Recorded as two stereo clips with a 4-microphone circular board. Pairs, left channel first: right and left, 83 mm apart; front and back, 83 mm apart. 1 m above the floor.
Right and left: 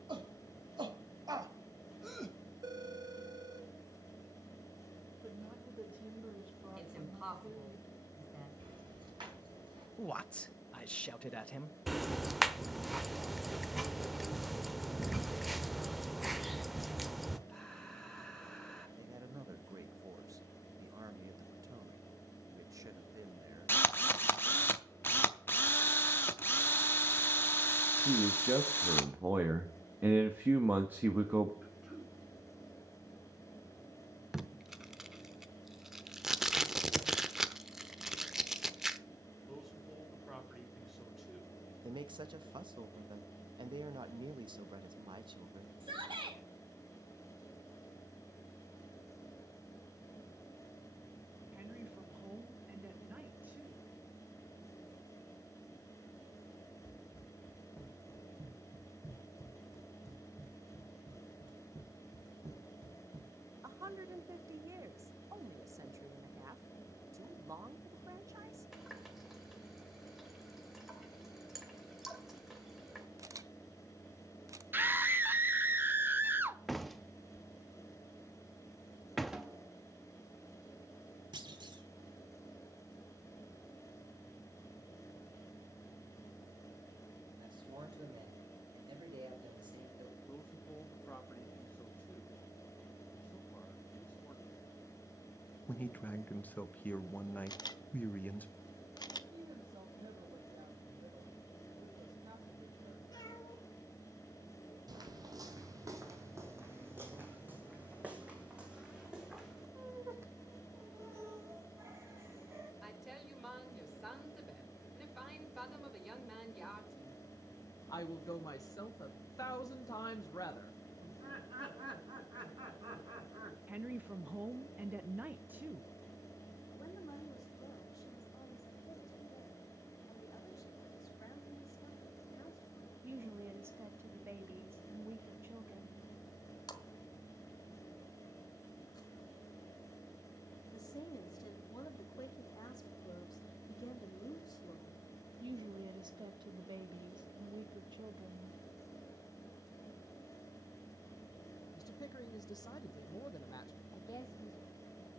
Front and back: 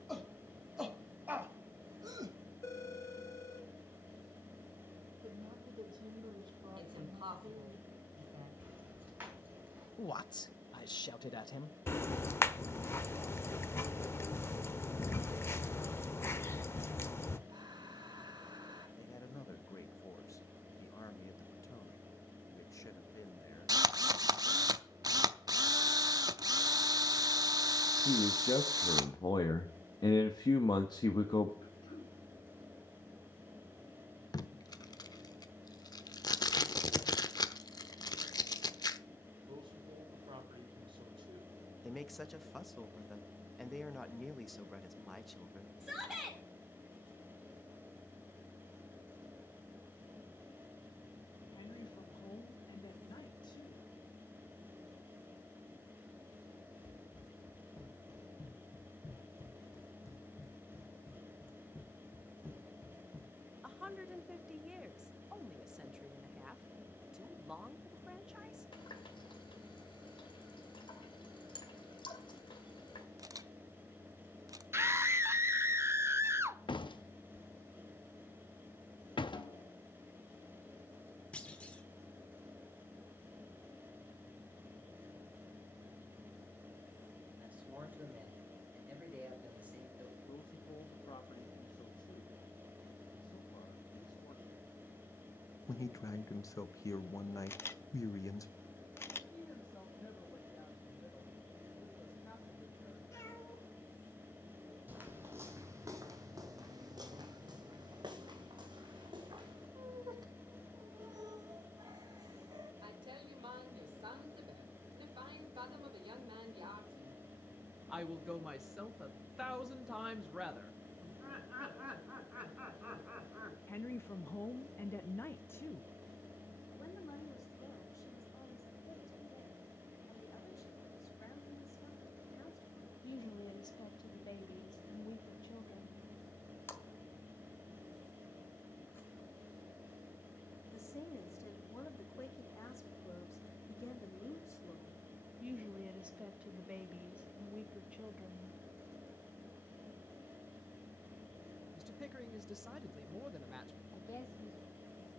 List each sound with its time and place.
0.1 s a shout: 90° left, 3 m; by 2.4 s 160° right, 1.4 m
2.6 s a phone ringing: 55° left, 1.3 m
5.2 s a woman speaking: 160° left, 3.5 m
6.8 s a woman speaking: 170° left, 4.5 m
8.6 s ticking: 110° left, 7 m
10.0 s a man speaking: 15° right, 0.6 m
11.9 s ticking: 5° left, 0.7 m
17.5 s breathing: 175° right, 1.8 m
19.0 s a man speaking: 45° left, 0.8 m
23.7 s a drill: 150° right, 0.7 m
28.1 s a man speaking: 25° left, 1.4 m
31.6 s throat clearing: 5° left, 2.0 m
34.3 s tape being pulled: 5° left, 0.9 m
39.5 s a man speaking: straight behind, 2.5 m
41.8 s a man speaking: 90° left, 1.0 m
45.8 s a shout: 100° left, 5 m
51.5 s a woman speaking: 20° left, 2 m
56.8 s running footsteps: 20° left, 4 m; by 63.3 s 80° left, 3.5 m
63.6 s a woman speaking: 105° left, 0.8 m
68.7 s a running tap: 5° left, 2.5 m
73.2 s a camera shutter: 140° left, 0.5 m
74.7 s a scream: 140° left, 0.9 m
76.7 s a door slam: straight ahead, 0.7 m
79.3 s a snare drum: 10° left, 1.9 m
81.3 s a clunk: 75° left, 1.2 m
87.4 s a man speaking: 110° left, 5 m
90.3 s a man speaking: 20° right, 1.1 m
95.7 s a man speaking: 30° right, 0.8 m
97.5 s a camera shutter: 60° right, 0.7 m
99.3 s a woman speaking: 70° left, 1.8 m
103.1 s a cat meowing: 50° right, 2.5 m
104.9 s footsteps: 115° left, 2 m; by 109.7 s 170° left, 4 m
109.8 s laughter: 145° left, 2.5 m
112.8 s a woman speaking: 175° left, 3.5 m
117.9 s a woman speaking: 100° right, 1.0 m
121.0 s laughter: 105° left, 7.5 m
123.7 s a woman speaking: 35° left, 0.7 m
126.7 s a woman speaking: 45° right, 2.5 m
133.0 s a woman speaking: 30° left, 1.4 m
136.7 s a splash: 60° right, 1.4 m
140.7 s a woman speaking: 55° right, 2.0 m
145.4 s a woman speaking: 105° left, 1.3 m
151.8 s a man speaking: 100° right, 0.8 m
153.9 s a woman speaking: 50° right, 1.0 m